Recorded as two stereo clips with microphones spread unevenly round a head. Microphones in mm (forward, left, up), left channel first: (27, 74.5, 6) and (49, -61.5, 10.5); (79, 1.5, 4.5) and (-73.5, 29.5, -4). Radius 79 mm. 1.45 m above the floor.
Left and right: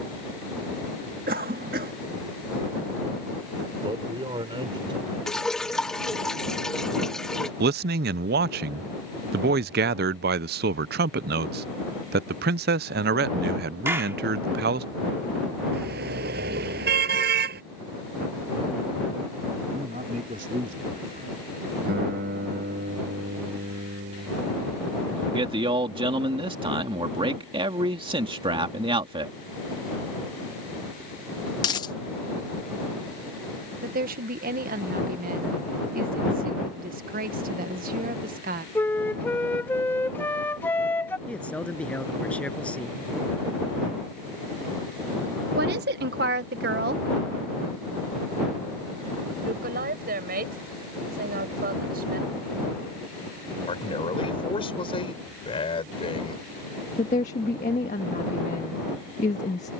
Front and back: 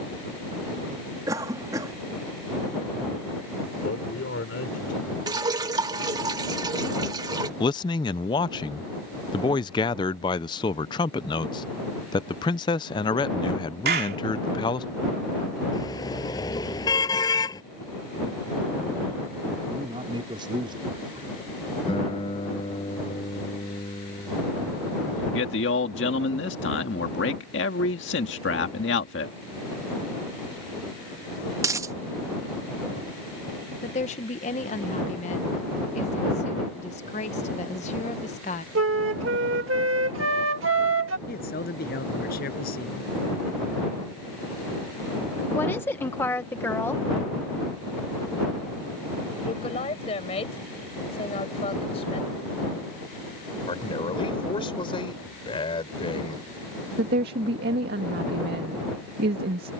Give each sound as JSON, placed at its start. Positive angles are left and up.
{"t": 1.3, "sound": "a cough", "azimuth_deg": -120}
{"t": 3.8, "sound": "a man speaking", "azimuth_deg": -25}
{"t": 5.3, "sound": "dripping", "azimuth_deg": -175}
{"t": 7.6, "sound": "a man speaking", "azimuth_deg": -75}
{"t": 13.8, "sound": "a clap", "azimuth_deg": -155}
{"t": 15.7, "sound": "a car horn", "azimuth_deg": -80}
{"t": 19.7, "sound": "a man speaking", "azimuth_deg": -125}
{"t": 21.9, "sound": "a guitar", "azimuth_deg": -70}
{"t": 25.1, "sound": "a man speaking", "azimuth_deg": -30}
{"t": 31.6, "sound": "a dropped coin", "azimuth_deg": 115}
{"t": 33.8, "sound": "a woman speaking", "azimuth_deg": -60}
{"t": 38.8, "sound": "a flute", "azimuth_deg": 180}
{"t": 41.3, "sound": "a man speaking", "azimuth_deg": 20}
{"t": 45.5, "sound": "a woman speaking", "azimuth_deg": -90}
{"t": 49.4, "sound": "a woman speaking", "azimuth_deg": -65}
{"t": 53.7, "sound": "a man speaking", "azimuth_deg": 50}
{"t": 57.0, "sound": "a woman speaking", "azimuth_deg": 150}